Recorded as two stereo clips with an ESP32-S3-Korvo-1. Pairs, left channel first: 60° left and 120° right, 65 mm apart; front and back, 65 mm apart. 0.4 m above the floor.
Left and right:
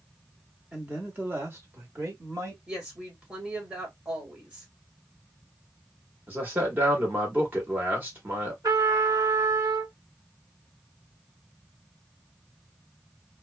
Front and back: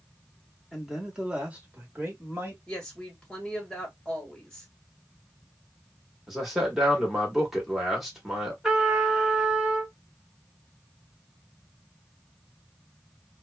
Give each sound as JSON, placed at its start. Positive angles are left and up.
{"t": 0.7, "sound": "a man speaking", "azimuth_deg": -95, "distance_m": 1.1}
{"t": 2.7, "sound": "a woman speaking", "azimuth_deg": -65, "distance_m": 1.4}
{"t": 6.3, "sound": "a man speaking", "azimuth_deg": -100, "distance_m": 1.4}
{"t": 8.6, "sound": "a trumpet", "azimuth_deg": -95, "distance_m": 1.4}